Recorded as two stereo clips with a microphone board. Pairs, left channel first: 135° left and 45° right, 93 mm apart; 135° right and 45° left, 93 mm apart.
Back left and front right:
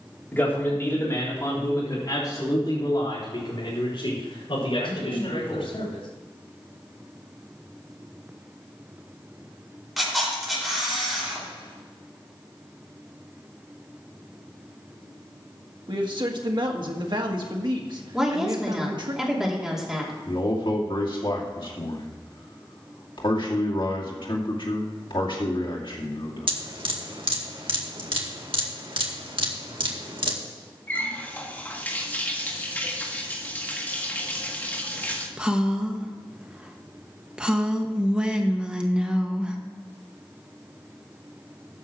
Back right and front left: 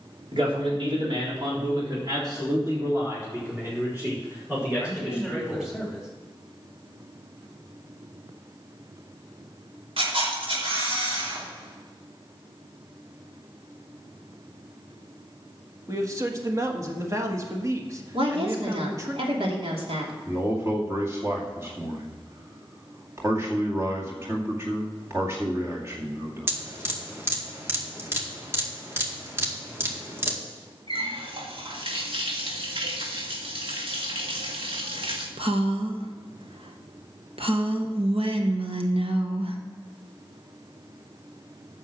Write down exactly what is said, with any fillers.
The government needed a man upon whom it could absolutely rely to be commander-in-chief of the expeditionary force. We have searched the mountains and the valleys for leagues. Why, yes, madame. Everybody knows that. We all felt very slack this morning. Partially rise of temperature, partially reaction, no doubt. Paul, Paul, when will I know?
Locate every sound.
0.3 s a man speaking: 65° left, 4 m; by 5.7 s 125° left, 5 m
4.8 s a man speaking: 130° left, 3.5 m
10.0 s a camera shutter: 45° left, 5 m
15.9 s a man speaking: 10° right, 1.6 m
18.1 s a woman speaking: 40° left, 3 m
20.3 s a man speaking: 110° left, 2 m
26.5 s dripping: 20° right, 2 m
30.9 s a running tap: 65° left, 1.8 m
35.4 s a woman speaking: 35° left, 1.4 m